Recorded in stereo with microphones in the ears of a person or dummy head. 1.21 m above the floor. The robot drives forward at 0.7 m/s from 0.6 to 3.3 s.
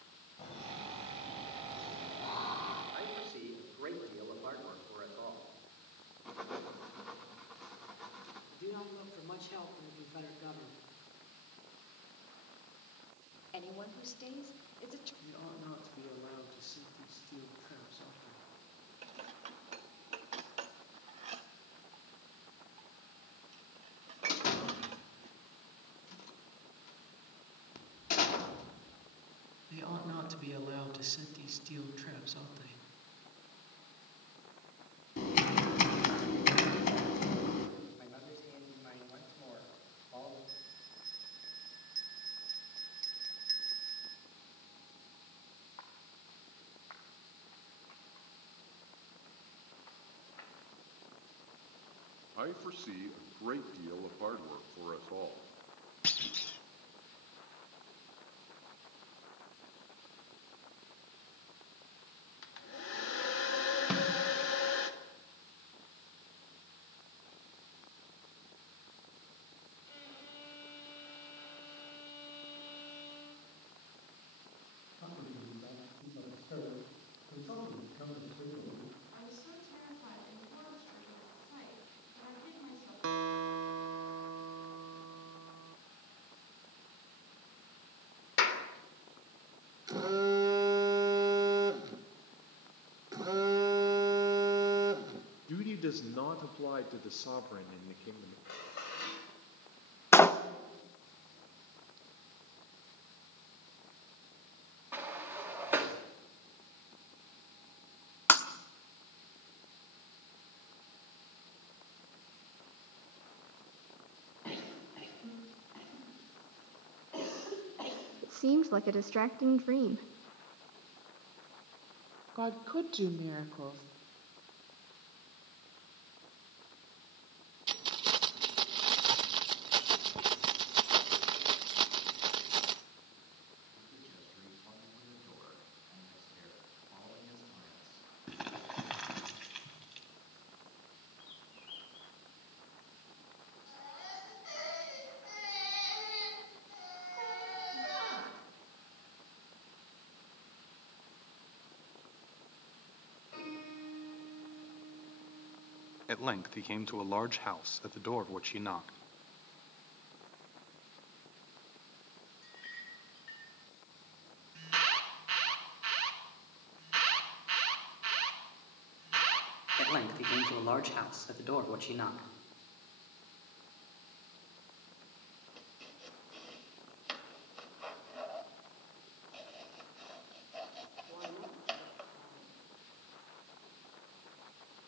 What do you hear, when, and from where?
0.4 s laughter: 30° left (ahead or behind), 7 m; by 2.8 s 25° left (ahead or behind), 8.5 m
2.9 s a man speaking: 55° right (ahead or behind), 4.5 m
6.2 s writing: 5° right (ahead or behind), 3 m
8.5 s a man speaking: 55° left (ahead or behind), 4 m
13.5 s a woman speaking: 35° left (ahead or behind), 3 m
15.2 s a man speaking: 70° left (ahead or behind), 3 m
19.0 s dishes clattering: 40° right (ahead or behind), 1.0 m
24.3 s a door slam: 50° left (ahead or behind), 2.5 m
29.7 s a man speaking: 40° right (ahead or behind), 3.5 m
35.2 s typing on a keyboard: 55° left (ahead or behind), 3 m
37.8 s a man speaking: 20° left (ahead or behind), 8.5 m
40.5 s a bell: 20° right (ahead or behind), 2 m
45.8 s footsteps: 35° left (ahead or behind), 3 m; by 50.5 s 25° left (ahead or behind), 5 m
52.4 s a man speaking: 60° right (ahead or behind), 1.6 m
56.0 s a clunk: 15° left (ahead or behind), 0.6 m
62.4 s a hair dryer: 80° left, 2.5 m
63.9 s a snare drum: 5° right (ahead or behind), 2.5 m
69.8 s a violin: 20° left (ahead or behind), 4.5 m
75.0 s a man speaking: 45° left (ahead or behind), 6 m
79.1 s a woman speaking: 80° left, 9 m
83.0 s a guitar: 80° right, 1.0 m
88.4 s a clap: 75° left (ahead or behind), 3 m
89.9 s a phone buzzing: 25° right (ahead or behind), 1.0 m
95.5 s a man speaking: 75° left (ahead or behind), 1.5 m
98.5 s dishes clattering: 55° left (ahead or behind), 5 m
100.1 s a door slam: 10° left (ahead or behind), 0.8 m
104.9 s a sliding door: 15° right (ahead or behind), 2 m
108.3 s breaking glass: 15° left (ahead or behind), 1.0 m
114.4 s a cough: 5° left (ahead or behind), 7.5 m
118.2 s a woman speaking: 85° right, 0.6 m
122.3 s a woman speaking: 25° right (ahead or behind), 1.1 m
127.7 s keys jangling: 30° right (ahead or behind), 0.5 m
133.8 s a man speaking: 5° right (ahead or behind), 8 m
138.3 s crumpling: 5° right (ahead or behind), 1.8 m
141.2 s a bird: 50° left (ahead or behind), 5 m
143.7 s a baby crying: 60° left (ahead or behind), 7.5 m
147.2 s a squeak: 55° right (ahead or behind), 1.7 m
153.3 s a piano: 45° left (ahead or behind), 7.5 m
156.1 s a man speaking: 10° left (ahead or behind), 0.6 m
162.4 s a clink: 70° left (ahead or behind), 7 m
164.6 s an alarm: 75° right (ahead or behind), 2.5 m
169.8 s a man speaking: 45° left (ahead or behind), 3 m
175.6 s chopping: centre (ahead or behind), 2.0 m
181.1 s a woman speaking: 35° right (ahead or behind), 4 m